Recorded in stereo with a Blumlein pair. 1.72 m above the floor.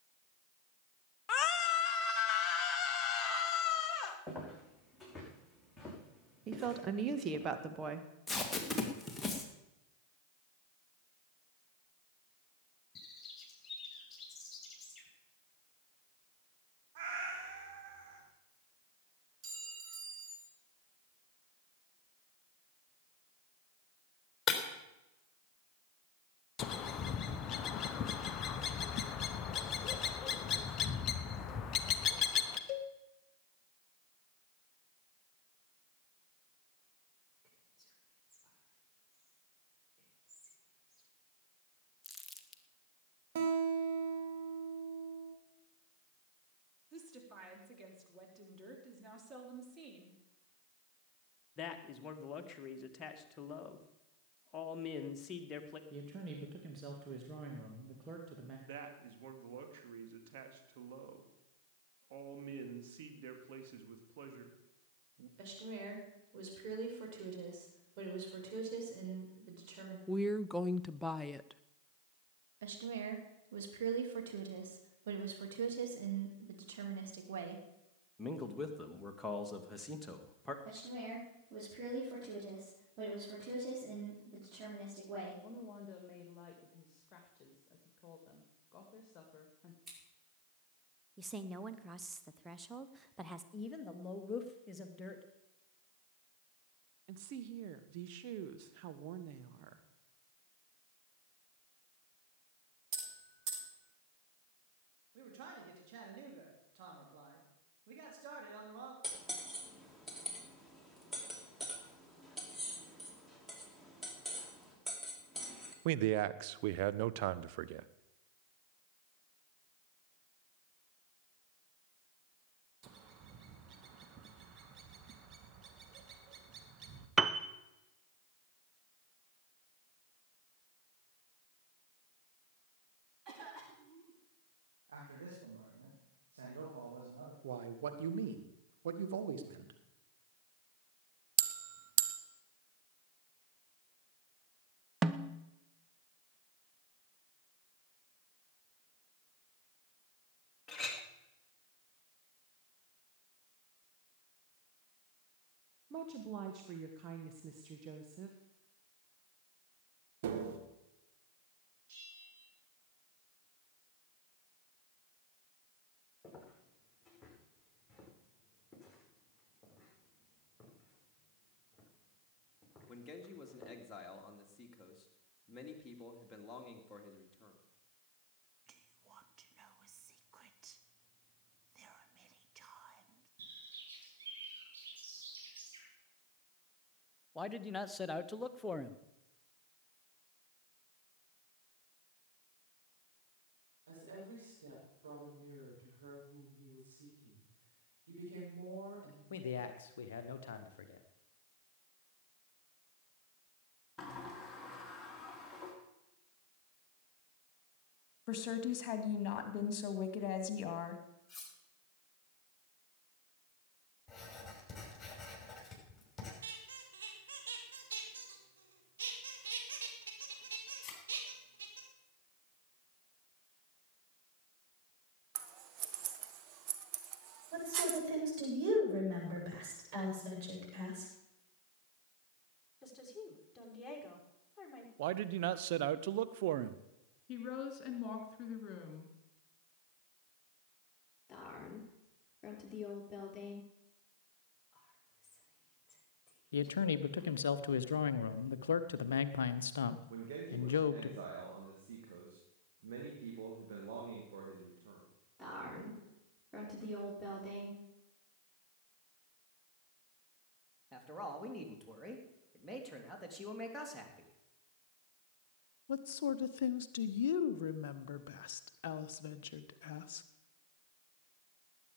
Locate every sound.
1.3 s a scream: 30° left, 1.1 m; by 4.2 s 25° left, 3 m
4.3 s footsteps: straight ahead, 6 m
6.5 s a woman speaking: 25° right, 1.6 m
8.3 s tape being pulled: 5° left, 2.5 m
12.9 s a bird: 20° left, 5.5 m
16.9 s a cat meowing: 50° right, 3 m
19.4 s a clink: 30° right, 4 m
24.5 s breaking glass: 20° left, 3.5 m
26.6 s a bird: 30° left, 1.0 m
32.7 s a cowbell: 30° left, 1.5 m
37.4 s whispering: 20° right, 6.5 m
42.0 s crumpling: 5° left, 1.2 m
43.4 s a guitar: 55° right, 2 m
46.9 s a woman speaking: 20° right, 4 m
51.6 s a man speaking: 25° left, 1.8 m
55.9 s a man speaking: 25° right, 2.5 m
58.7 s a man speaking: 55° right, 2.5 m
65.4 s a woman speaking: 45° right, 5 m
70.1 s a woman speaking: 5° left, 0.5 m
72.6 s a woman speaking: 60° right, 2.5 m
78.2 s a man speaking: 5° left, 1.9 m
80.7 s a woman speaking: 35° right, 5 m
85.4 s a woman speaking: 30° left, 2.5 m
89.9 s scissors: 15° right, 5.5 m
91.2 s a woman speaking: 10° right, 1.1 m
93.5 s a woman speaking: 15° left, 2.0 m
97.1 s a woman speaking: 45° right, 1.4 m
102.9 s a bell: 35° right, 9 m
105.2 s a man speaking: 45° right, 3.5 m
109.0 s cutlery clinking: straight ahead, 2.5 m
115.8 s a man speaking: 50° right, 0.7 m
122.8 s a bird: 30° right, 1.7 m
127.2 s a piano: 10° right, 0.8 m
133.2 s a cough: 30° right, 9.5 m
134.9 s a man speaking: 70° right, 3 m
137.4 s a man speaking: 60° right, 1.5 m
141.4 s a bell: 50° right, 0.8 m
145.0 s a snare drum: 20° right, 0.8 m
150.7 s a clink: 10° left, 2 m
155.9 s a woman speaking: 35° right, 1.5 m
160.2 s tapping: 55° right, 1.6 m
161.9 s a bell: 50° right, 7.5 m
166.2 s footsteps: 10° left, 6 m
172.9 s a man speaking: 20° left, 2.5 m
178.7 s whispering: 25° right, 0.8 m
183.4 s a bird: 65° right, 4.5 m
187.3 s a man speaking: 10° left, 1.0 m
193.9 s a woman speaking: 65° right, 6.5 m
199.3 s a man speaking: 60° left, 1.0 m
204.0 s a sliding door: 10° left, 4 m
208.3 s a woman speaking: 40° left, 2 m
211.3 s cutlery clinking: 10° left, 6 m
214.1 s writing: 10° left, 6 m
216.4 s a squeak: 70° right, 1.9 m
220.8 s a thud: 30° left, 3.5 m
225.3 s scissors: 40° right, 1.2 m
227.5 s a woman speaking: 45° right, 8.5 m
232.8 s a woman speaking: 10° left, 6 m
235.0 s a man speaking: 50° right, 0.8 m
237.3 s a woman speaking: 35° left, 3 m
241.3 s a woman speaking: 25° left, 5.5 m
244.7 s whispering: 15° left, 6.5 m
246.5 s a man speaking: 65° left, 0.8 m
250.1 s a man speaking: 55° right, 2.5 m
255.4 s a woman speaking: 5° right, 5 m
260.9 s a man speaking: 5° right, 3 m
265.9 s a woman speaking: 55° left, 0.9 m